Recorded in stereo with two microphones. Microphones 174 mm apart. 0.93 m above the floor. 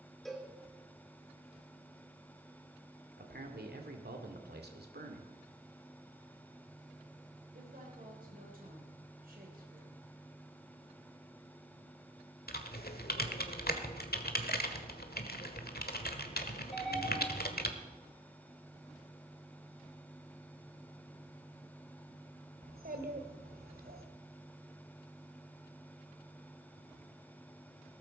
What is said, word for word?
Apparently every bulb in the place was burning. If thy thoughts no tone, Shakespeare. I do.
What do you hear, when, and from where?
0.2 s a cowbell: centre (ahead or behind), 2.5 m
3.2 s a man speaking: 85° right, 2 m
7.5 s a woman speaking: 65° right (ahead or behind), 3.5 m
12.5 s typing on a keyboard: 70° left (ahead or behind), 1.3 m
16.7 s an alarm: centre (ahead or behind), 6.5 m
22.6 s a child speaking: 65° right (ahead or behind), 2.0 m